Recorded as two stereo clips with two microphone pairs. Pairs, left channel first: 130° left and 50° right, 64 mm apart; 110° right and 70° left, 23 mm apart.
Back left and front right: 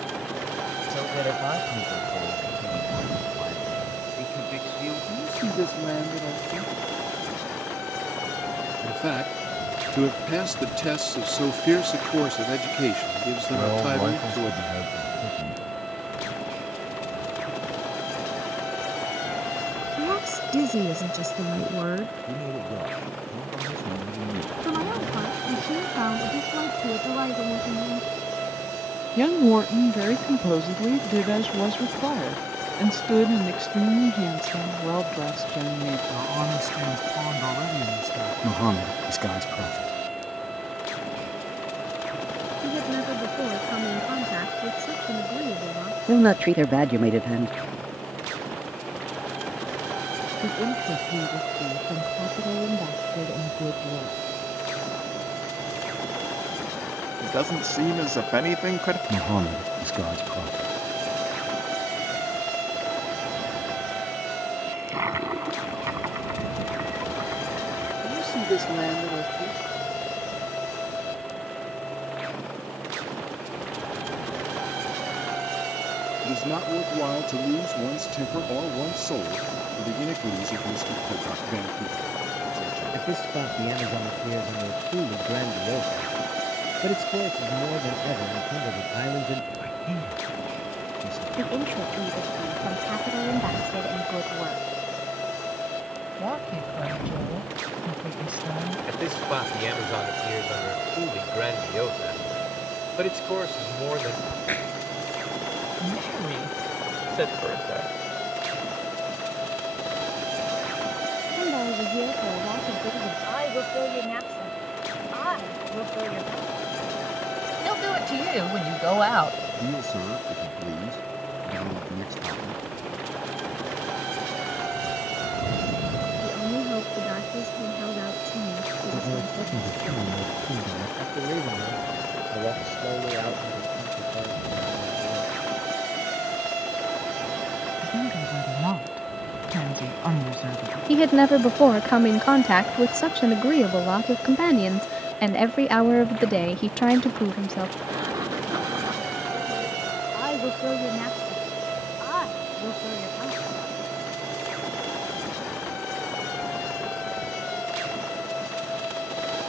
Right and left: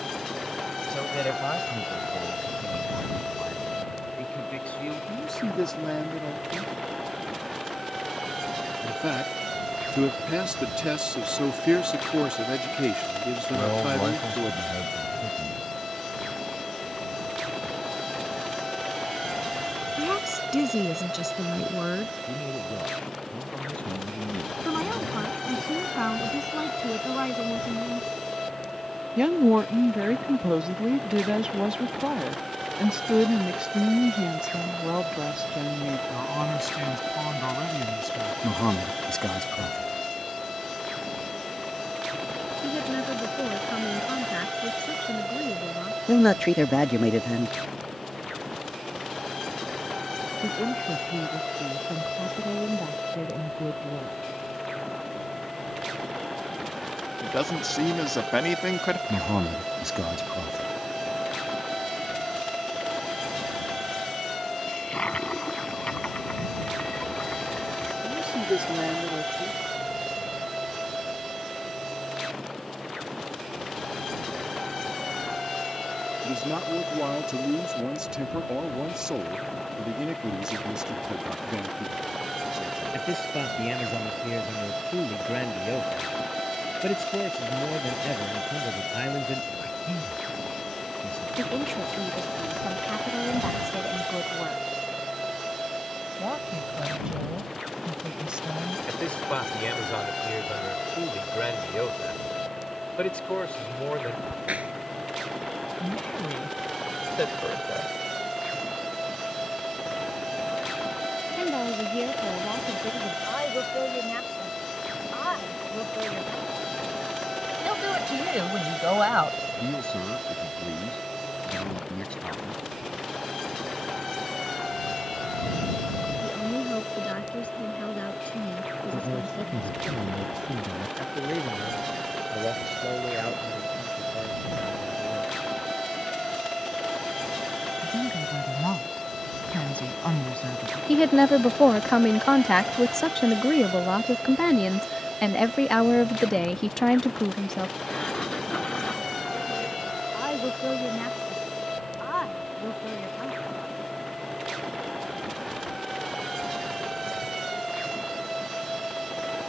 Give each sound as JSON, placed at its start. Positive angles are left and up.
{"t": 0.9, "sound": "a man speaking", "azimuth_deg": -65}
{"t": 5.1, "sound": "a man speaking", "azimuth_deg": 180}
{"t": 8.8, "sound": "a man speaking", "azimuth_deg": 30}
{"t": 13.5, "sound": "a man speaking", "azimuth_deg": -80}
{"t": 20.0, "sound": "a woman speaking", "azimuth_deg": -10}
{"t": 22.3, "sound": "a man speaking", "azimuth_deg": -95}
{"t": 24.6, "sound": "a woman speaking", "azimuth_deg": -30}
{"t": 29.2, "sound": "a woman speaking", "azimuth_deg": 60}
{"t": 36.1, "sound": "a man speaking", "azimuth_deg": -20}
{"t": 38.4, "sound": "a man speaking", "azimuth_deg": -145}
{"t": 42.6, "sound": "a woman speaking", "azimuth_deg": -90}
{"t": 46.1, "sound": "a man speaking", "azimuth_deg": -70}
{"t": 50.4, "sound": "a woman speaking", "azimuth_deg": -90}
{"t": 57.2, "sound": "a man speaking", "azimuth_deg": -35}
{"t": 59.1, "sound": "a man speaking", "azimuth_deg": 5}
{"t": 64.7, "sound": "a toilet flushing", "azimuth_deg": -85}
{"t": 68.0, "sound": "a man speaking", "azimuth_deg": 55}
{"t": 76.2, "sound": "a man speaking", "azimuth_deg": 25}
{"t": 82.9, "sound": "a man speaking", "azimuth_deg": -30}
{"t": 89.6, "sound": "a man speaking", "azimuth_deg": -145}
{"t": 91.4, "sound": "a woman speaking", "azimuth_deg": -15}
{"t": 96.2, "sound": "a woman speaking", "azimuth_deg": 20}
{"t": 98.9, "sound": "a man speaking", "azimuth_deg": -120}
{"t": 104.3, "sound": "a crack", "azimuth_deg": 70}
{"t": 105.8, "sound": "a woman speaking", "azimuth_deg": -130}
{"t": 111.3, "sound": "a woman speaking", "azimuth_deg": -40}
{"t": 113.3, "sound": "a woman speaking", "azimuth_deg": -155}
{"t": 117.6, "sound": "a woman speaking", "azimuth_deg": 35}
{"t": 119.6, "sound": "a man speaking", "azimuth_deg": -75}
{"t": 126.2, "sound": "a woman speaking", "azimuth_deg": -95}
{"t": 128.9, "sound": "a man speaking", "azimuth_deg": 10}
{"t": 131.0, "sound": "a man speaking", "azimuth_deg": -25}
{"t": 137.8, "sound": "a woman speaking", "azimuth_deg": -115}
{"t": 140.9, "sound": "a woman speaking", "azimuth_deg": -165}
{"t": 147.8, "sound": "a sliding door", "azimuth_deg": -65}
{"t": 150.1, "sound": "a woman speaking", "azimuth_deg": -155}